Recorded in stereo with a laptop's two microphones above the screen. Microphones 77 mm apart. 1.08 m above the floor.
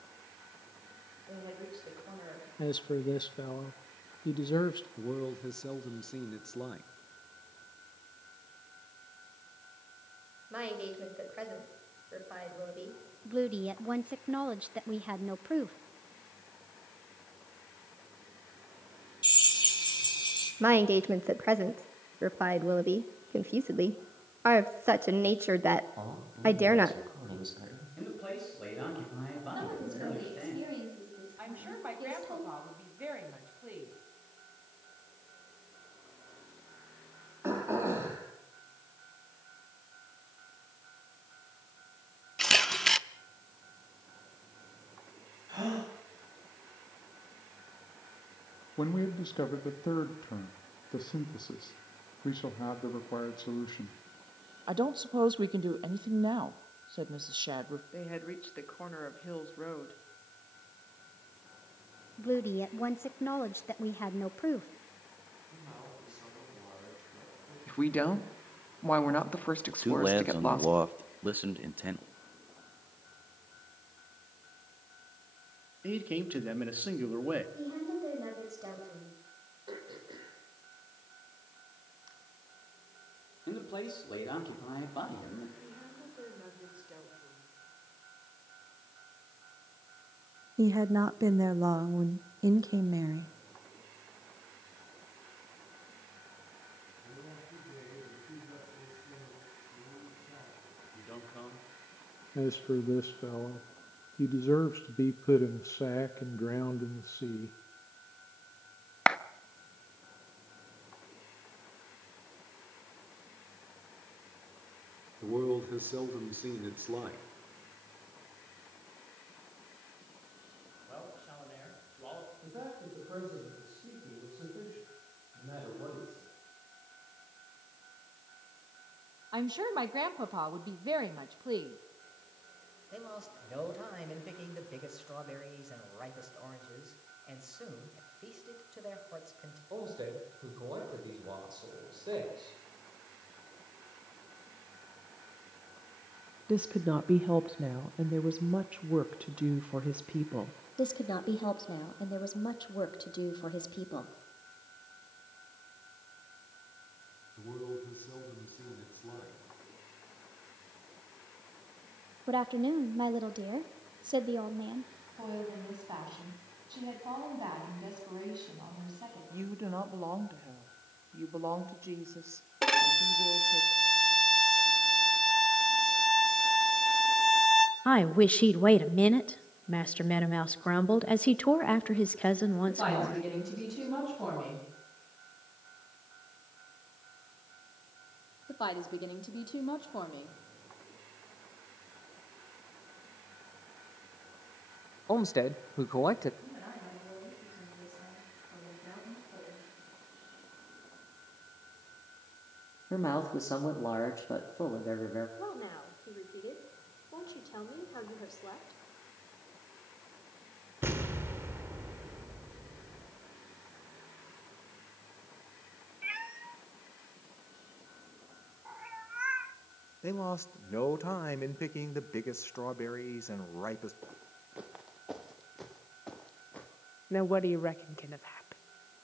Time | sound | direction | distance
1.3 | a woman speaking | 65° right (ahead or behind) | 5 m
2.6 | a man speaking | 75° left (ahead or behind) | 0.7 m
5.0 | a man speaking | 5° left (ahead or behind) | 0.7 m
10.5 | a woman speaking | 15° right (ahead or behind) | 4 m
13.2 | a woman speaking | 15° right (ahead or behind) | 0.7 m
19.2 | a drill | 80° left | 4.5 m
20.6 | a woman speaking | 30° right (ahead or behind) | 0.7 m
26.0 | a man speaking | 75° right (ahead or behind) | 5.5 m
28.0 | a man speaking | 5° left (ahead or behind) | 6.5 m
29.6 | a woman speaking | 75° right (ahead or behind) | 8.5 m
31.4 | a woman speaking | 25° right (ahead or behind) | 7 m
37.4 | throat clearing | 35° right (ahead or behind) | 9.5 m
42.4 | a camera shutter | 5° left (ahead or behind) | 0.6 m
45.5 | a gasp | 60° right (ahead or behind) | 7.5 m
48.8 | a man speaking | 70° left (ahead or behind) | 1.3 m
54.7 | a woman speaking | 85° right | 0.9 m
57.9 | a woman speaking | 20° left (ahead or behind) | 1.2 m
62.2 | a woman speaking | 35° left (ahead or behind) | 0.7 m
65.5 | a man speaking | 15° right (ahead or behind) | 8 m
67.7 | a woman speaking | 20° left (ahead or behind) | 1.8 m
69.7 | a man speaking | 25° right (ahead or behind) | 0.6 m
75.8 | a man speaking | 20° right (ahead or behind) | 1.5 m
77.5 | a woman speaking | 50° right (ahead or behind) | 6 m
79.7 | throat clearing | 80° right | 4 m
83.5 | a man speaking | 75° left (ahead or behind) | 4 m
85.6 | a woman speaking | 15° right (ahead or behind) | 3 m
90.6 | a woman speaking | 50° right (ahead or behind) | 0.9 m
97.0 | a man speaking | 40° right (ahead or behind) | 10 m
100.8 | a man speaking | 10° left (ahead or behind) | 5 m
102.3 | a man speaking | 40° left (ahead or behind) | 0.9 m
109.1 | a clap | 10° left (ahead or behind) | 0.8 m
115.2 | a man speaking | 25° right (ahead or behind) | 3.5 m
120.9 | a man speaking | 10° left (ahead or behind) | 7.5 m
122.4 | a man speaking | 55° right (ahead or behind) | 5.5 m
129.3 | a woman speaking | 65° right (ahead or behind) | 1.4 m
132.9 | a man speaking | 5° right (ahead or behind) | 6 m
139.7 | a man speaking | 70° right (ahead or behind) | 4 m
146.5 | a woman speaking | 15° right (ahead or behind) | 0.7 m
150.8 | a woman speaking | 75° left (ahead or behind) | 2 m
157.4 | a man speaking | 25° left (ahead or behind) | 6.5 m
162.3 | a woman speaking | 80° right | 1.4 m
165.2 | a woman speaking | 70° right (ahead or behind) | 6.5 m
169.3 | a woman speaking | 35° right (ahead or behind) | 2.0 m
172.6 | a violin | 5° left (ahead or behind) | 2.5 m
177.8 | a woman speaking | 15° left (ahead or behind) | 1.0 m
182.7 | a woman speaking | centre (ahead or behind) | 7.5 m
188.5 | a woman speaking | 85° left | 2 m
195.1 | a man speaking | 50° left (ahead or behind) | 0.8 m
196.4 | a woman speaking | 30° right (ahead or behind) | 9 m
202.9 | a man speaking | 40° left (ahead or behind) | 1.5 m
205.4 | a woman speaking | 60° left (ahead or behind) | 3.5 m
210.8 | an explosion | 30° right (ahead or behind) | 1.8 m
216.0 | a cat meowing | 15° right (ahead or behind) | 0.9 m
220.0 | a man speaking | 35° left (ahead or behind) | 1.0 m
224.0 | footsteps | 30° right (ahead or behind) | 1.7 m
227.1 | a woman speaking | 35° left (ahead or behind) | 0.5 m